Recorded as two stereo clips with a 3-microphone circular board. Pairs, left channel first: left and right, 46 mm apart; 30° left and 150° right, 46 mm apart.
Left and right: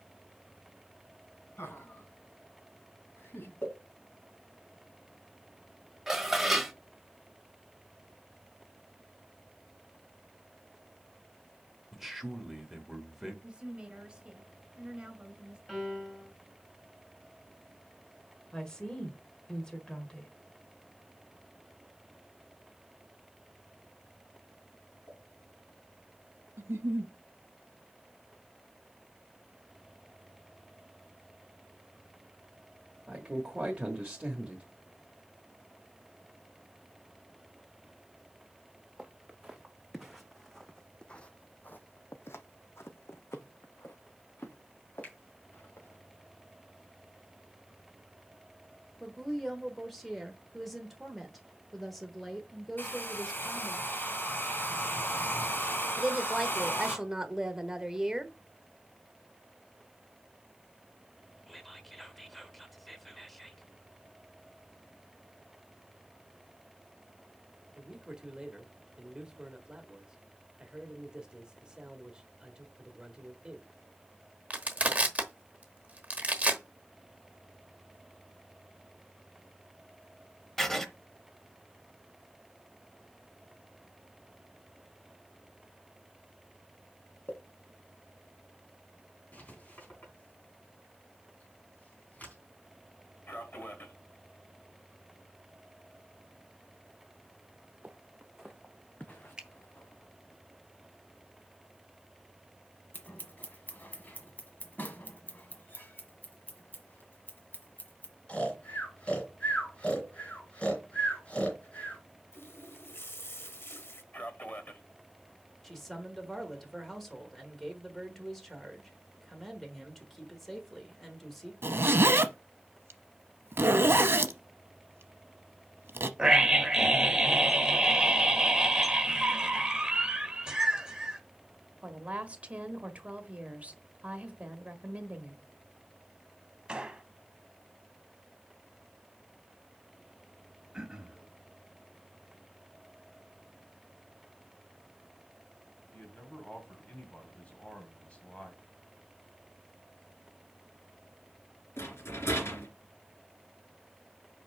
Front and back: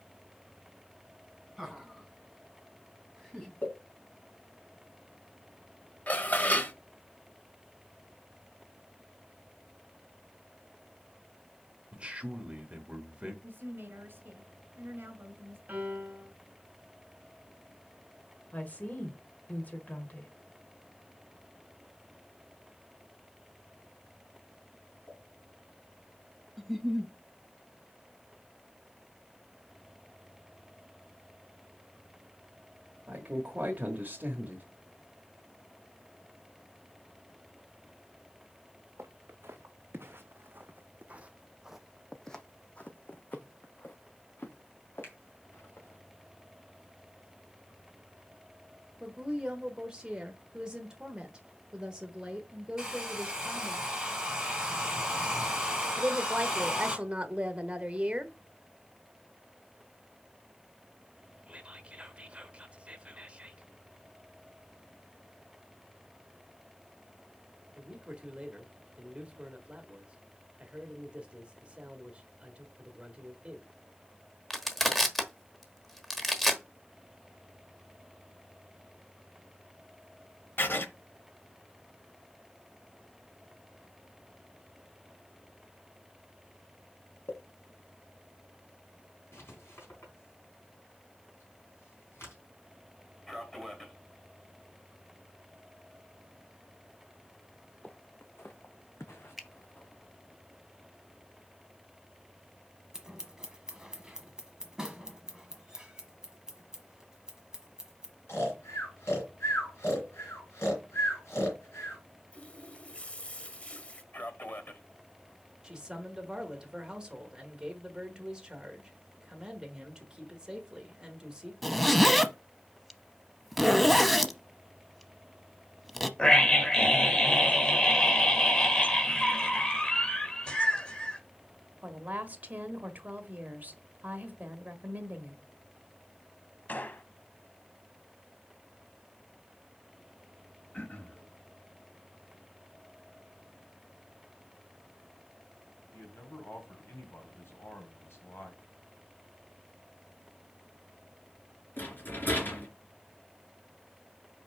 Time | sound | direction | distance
1.6 | laughter | 115° left | 3.5 m
3.6 | a pop | 65° left | 2.5 m
6.1 | dishes clattering | 10° right | 1.0 m
11.9 | a man speaking | 170° right | 1.5 m
13.4 | a woman speaking | 155° right | 2.5 m
15.7 | a piano | 170° left | 2.5 m
18.5 | a woman speaking | 25° left | 1.5 m
25.1 | a pop | 65° left | 3 m
26.6 | a giggle | 60° right | 0.6 m
33.1 | a man speaking | 145° right | 1.2 m
39.0 | footsteps | 165° right | 1.8 m
45.0 | a finger snap | 40° left | 2.5 m
49.0 | a woman speaking | 175° right | 1.0 m
52.8 | a hair dryer | 135° left | 2.5 m
56.0 | a woman speaking | 150° right | 0.9 m
61.5 | whispering | straight behind | 1.0 m
67.8 | a man speaking | 135° right | 1.4 m
74.5 | crushing | 55° right | 1.1 m
80.6 | writing | 10° left | 1.0 m
87.3 | a pop | 45° left | 0.5 m
89.3 | writing | 40° left | 3.5 m
93.3 | a man speaking | 115° left | 2 m
97.8 | footsteps | 30° right | 1.7 m
99.4 | a finger snap | 60° right | 1.0 m
102.9 | scissors | 135° left | 1.5 m
108.3 | snoring | 25° left | 3.5 m
112.3 | a running tap | 85° left | 1.0 m
114.1 | a man speaking | 50° left | 1.3 m
115.6 | a man speaking | 175° left | 1.5 m
121.6 | a zipper | 60° right | 0.7 m
126.2 | a scream | 30° right | 1.2 m
131.8 | a woman speaking | 130° right | 1.1 m
136.7 | a gunshot | 20° right | 0.6 m
140.7 | throat clearing | 20° right | 1.4 m
145.9 | a man speaking | 30° left | 2.5 m
151.8 | a rattle | 70° left | 2.5 m